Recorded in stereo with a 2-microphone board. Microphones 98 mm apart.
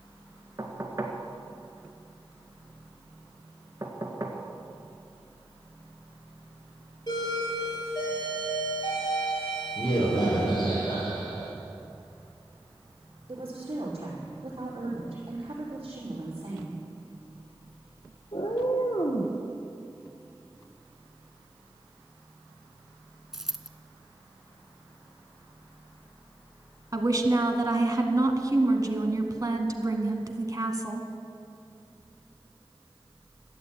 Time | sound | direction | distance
0.6 | knocking | 40° right (ahead or behind) | 1.8 m
7.1 | a doorbell | 45° left (ahead or behind) | 6 m
13.3 | a woman speaking | 70° right (ahead or behind) | 5 m
18.3 | a cat meowing | 70° left (ahead or behind) | 1.7 m
23.3 | a dropped coin | 5° right (ahead or behind) | 0.6 m
26.9 | a woman speaking | 35° right (ahead or behind) | 1.4 m